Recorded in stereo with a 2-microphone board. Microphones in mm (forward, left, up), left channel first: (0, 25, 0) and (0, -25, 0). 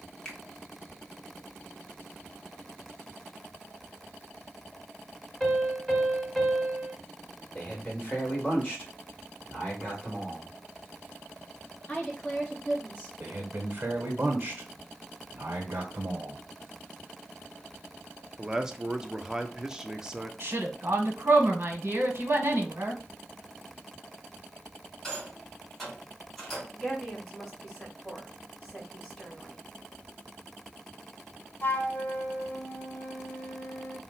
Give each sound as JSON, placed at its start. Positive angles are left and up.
{"t": 0.2, "sound": "a finger snap", "side_deg": 15, "distance_m": 1.0}
{"t": 5.4, "sound": "a piano", "side_deg": 10, "distance_m": 1.6}
{"t": 7.5, "sound": "a man speaking", "side_deg": 30, "distance_m": 2.5}
{"t": 11.9, "sound": "a woman speaking", "side_deg": 30, "distance_m": 2.0}
{"t": 13.2, "sound": "a man speaking", "side_deg": -45, "distance_m": 1.0}
{"t": 18.4, "sound": "a man speaking", "side_deg": -15, "distance_m": 0.6}
{"t": 20.4, "sound": "a woman speaking", "side_deg": -50, "distance_m": 1.3}
{"t": 25.0, "sound": "a rattle", "side_deg": 10, "distance_m": 3.0}
{"t": 26.7, "sound": "a woman speaking", "side_deg": 15, "distance_m": 2.0}
{"t": 31.6, "sound": "a flute", "side_deg": 40, "distance_m": 0.7}